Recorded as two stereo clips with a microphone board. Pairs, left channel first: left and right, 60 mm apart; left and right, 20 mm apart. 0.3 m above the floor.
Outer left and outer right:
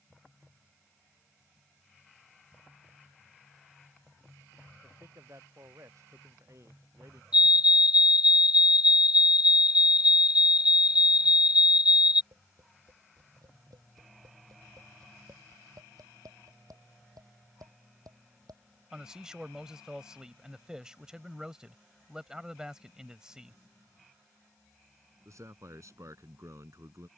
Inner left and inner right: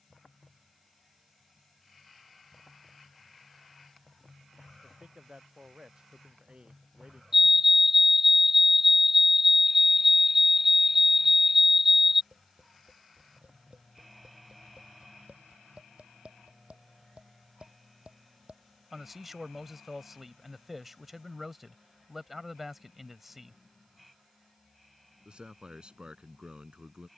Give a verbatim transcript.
Think of that for Rich, clicking for A, waiting. On the seashore, Moses fell asleep, and the fish, which had been roasted, leapt out of the basket into the sea. The sapphire spark had grown to a glimmer.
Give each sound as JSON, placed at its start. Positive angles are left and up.
{"t": 4.8, "sound": "a man speaking", "side_deg": -50}
{"t": 7.3, "sound": "a fire alarm", "side_deg": -20}
{"t": 12.3, "sound": "tapping", "side_deg": -85}
{"t": 18.9, "sound": "a man speaking", "side_deg": -10}
{"t": 25.2, "sound": "a man speaking", "side_deg": -60}